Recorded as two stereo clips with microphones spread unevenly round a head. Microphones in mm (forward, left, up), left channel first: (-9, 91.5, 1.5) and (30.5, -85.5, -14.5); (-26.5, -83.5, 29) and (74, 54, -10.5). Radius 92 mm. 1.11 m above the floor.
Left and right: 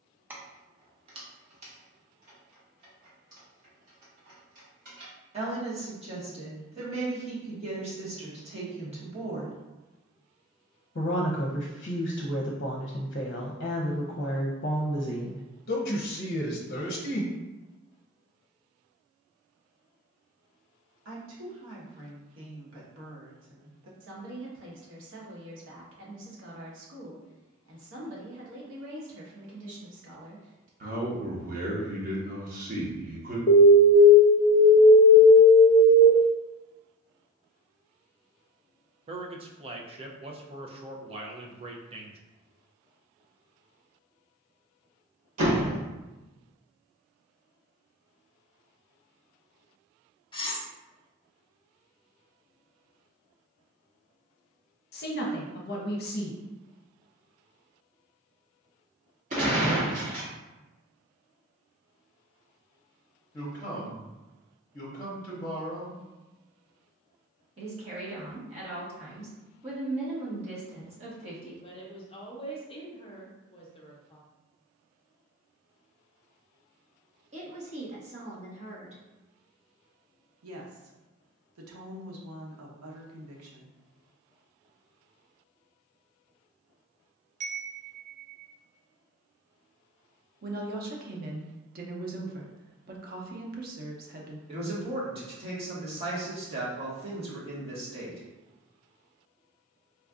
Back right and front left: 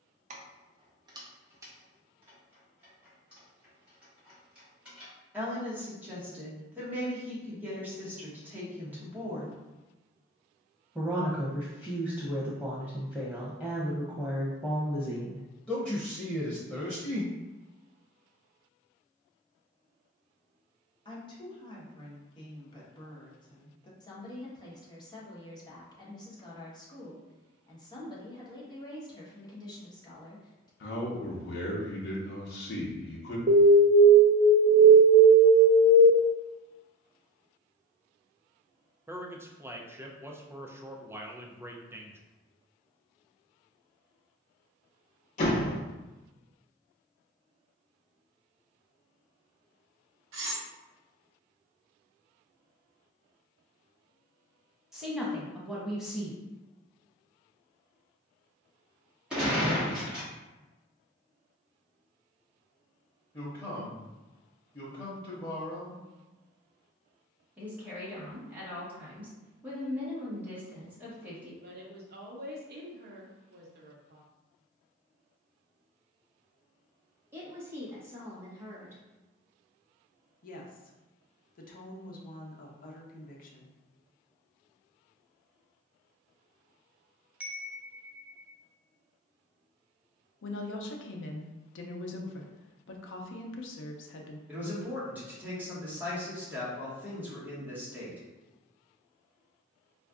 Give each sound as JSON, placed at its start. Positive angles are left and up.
{"t": 0.3, "sound": "keys jangling", "azimuth_deg": 5, "distance_m": 0.6}
{"t": 5.3, "sound": "a woman speaking", "azimuth_deg": -20, "distance_m": 1.5}
{"t": 10.9, "sound": "a woman speaking", "azimuth_deg": 135, "distance_m": 0.6}
{"t": 15.7, "sound": "a man speaking", "azimuth_deg": 145, "distance_m": 0.5}
{"t": 21.1, "sound": "a woman speaking", "azimuth_deg": -60, "distance_m": 1.3}
{"t": 24.0, "sound": "a woman speaking", "azimuth_deg": -60, "distance_m": 1.2}
{"t": 30.8, "sound": "a man speaking", "azimuth_deg": -105, "distance_m": 0.8}
{"t": 33.5, "sound": "an alarm", "azimuth_deg": 60, "distance_m": 0.7}
{"t": 39.1, "sound": "a man speaking", "azimuth_deg": -20, "distance_m": 0.6}
{"t": 45.4, "sound": "a door slam", "azimuth_deg": -75, "distance_m": 1.4}
{"t": 50.3, "sound": "cutlery clinking", "azimuth_deg": 40, "distance_m": 0.8}
{"t": 54.9, "sound": "a woman speaking", "azimuth_deg": 130, "distance_m": 0.7}
{"t": 59.3, "sound": "a gunshot", "azimuth_deg": -30, "distance_m": 1.6}
{"t": 63.3, "sound": "a man speaking", "azimuth_deg": 170, "distance_m": 0.8}
{"t": 67.6, "sound": "a woman speaking", "azimuth_deg": -20, "distance_m": 1.3}
{"t": 71.6, "sound": "a woman speaking", "azimuth_deg": 40, "distance_m": 0.8}
{"t": 77.3, "sound": "a woman speaking", "azimuth_deg": -25, "distance_m": 1.2}
{"t": 80.4, "sound": "a woman speaking", "azimuth_deg": -85, "distance_m": 0.8}
{"t": 87.4, "sound": "a chime", "azimuth_deg": -25, "distance_m": 0.6}
{"t": 90.4, "sound": "a woman speaking", "azimuth_deg": -115, "distance_m": 0.6}
{"t": 94.5, "sound": "a man speaking", "azimuth_deg": -20, "distance_m": 1.4}